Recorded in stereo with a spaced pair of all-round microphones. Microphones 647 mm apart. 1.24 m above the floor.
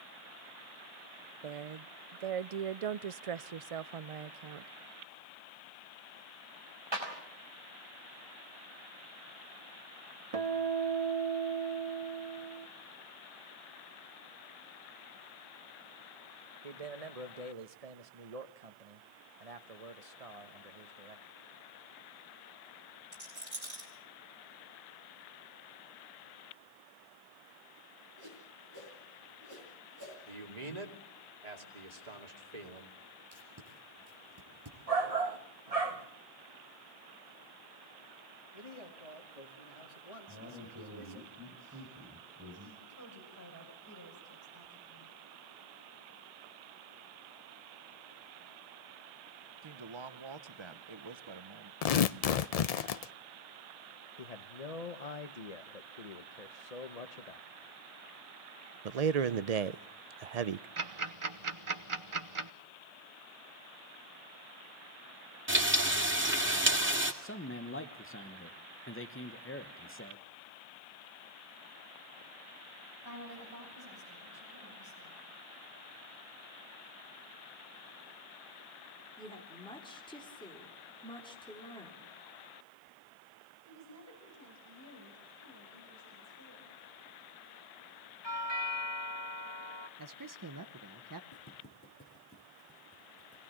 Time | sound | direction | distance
1.4 | a woman speaking | 60° right (ahead or behind) | 0.6 m
6.9 | a clap | 40° right (ahead or behind) | 4.5 m
10.3 | a guitar | 60° right (ahead or behind) | 1.2 m
16.6 | a man speaking | 65° right (ahead or behind) | 1.2 m
23.1 | a rattle | 80° right | 4 m
28.2 | a whoosh | 35° right (ahead or behind) | 8.5 m
30.3 | a man speaking | 90° right | 2.5 m
33.3 | tape being pulled | 35° right (ahead or behind) | 4 m
34.9 | a shout | 65° right (ahead or behind) | 1.9 m
38.5 | a man speaking | 55° left (ahead or behind) | 3 m
40.3 | a man speaking | 20° right (ahead or behind) | 6 m
42.8 | a woman speaking | 25° left (ahead or behind) | 7 m
49.6 | a woman speaking | 45° right (ahead or behind) | 1.0 m
51.8 | tearing paper | 70° left (ahead or behind) | 0.6 m
54.2 | a man speaking | 70° left (ahead or behind) | 1.0 m
58.9 | a man speaking | 70° right (ahead or behind) | 0.8 m
60.8 | ticking | 50° right (ahead or behind) | 1.1 m
65.5 | frying | 20° right (ahead or behind) | 2 m
67.2 | a man speaking | 20° left (ahead or behind) | 1.0 m
73.0 | a woman speaking | 35° right (ahead or behind) | 8.5 m
79.2 | a woman speaking | 5° left (ahead or behind) | 4 m
83.7 | a woman speaking | 25° left (ahead or behind) | 5.5 m
88.2 | a doorbell | 40° left (ahead or behind) | 2 m
90.0 | a man speaking | 30° right (ahead or behind) | 0.9 m
91.3 | footsteps | 25° left (ahead or behind) | 4.5 m